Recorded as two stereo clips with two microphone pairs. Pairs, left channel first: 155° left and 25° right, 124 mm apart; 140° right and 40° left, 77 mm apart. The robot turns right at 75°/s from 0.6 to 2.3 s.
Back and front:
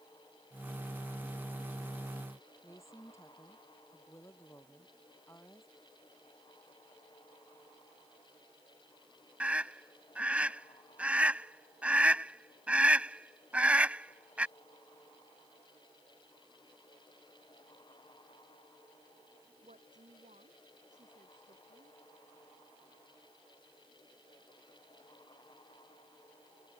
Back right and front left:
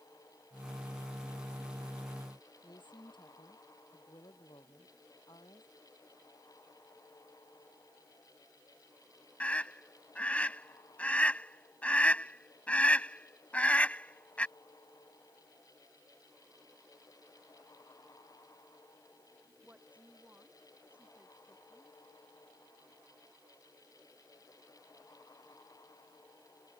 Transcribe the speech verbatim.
Racing Tucker, Aguila Glover, R S What do you want? She said stiffly.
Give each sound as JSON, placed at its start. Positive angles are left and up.
{"t": 2.6, "sound": "a woman speaking", "azimuth_deg": -140}
{"t": 9.4, "sound": "a scream", "azimuth_deg": -90}
{"t": 19.6, "sound": "a woman speaking", "azimuth_deg": -30}